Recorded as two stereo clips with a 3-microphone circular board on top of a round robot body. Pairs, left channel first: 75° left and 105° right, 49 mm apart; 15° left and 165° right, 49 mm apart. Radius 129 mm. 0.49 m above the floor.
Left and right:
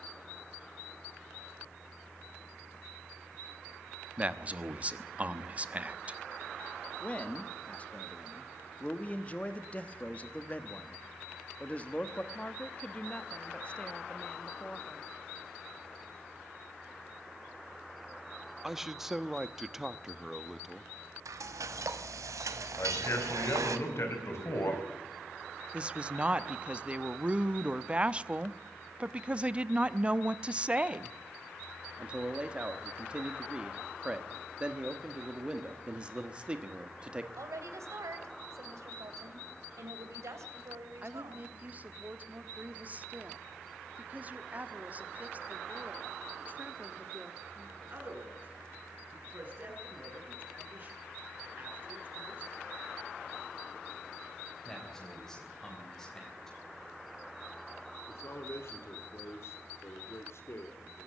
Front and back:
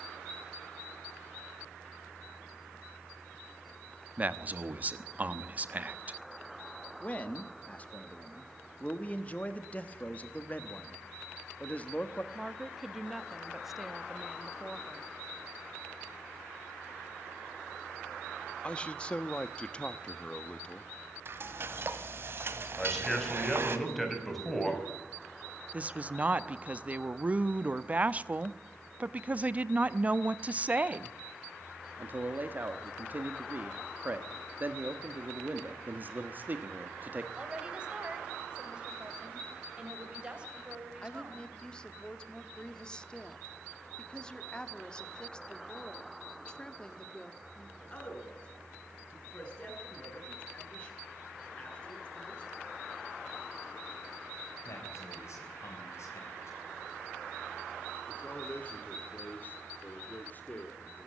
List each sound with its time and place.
4.2 s a man speaking: 145° right, 1.4 m
7.0 s a man speaking: 40° left, 1.5 m
12.3 s a woman speaking: 110° left, 1.1 m
18.6 s a man speaking: 30° right, 0.9 m
21.2 s frying: 120° right, 1.3 m
22.8 s a man speaking: 100° left, 5 m
25.7 s a woman speaking: 150° right, 0.8 m
32.0 s a man speaking: 160° right, 1.6 m
37.4 s a woman speaking: 95° right, 3 m
41.0 s a woman speaking: 55° right, 1.4 m
47.8 s a man speaking: 55° right, 7.5 m
54.6 s a man speaking: 10° right, 3.5 m
58.1 s a man speaking: 60° left, 2 m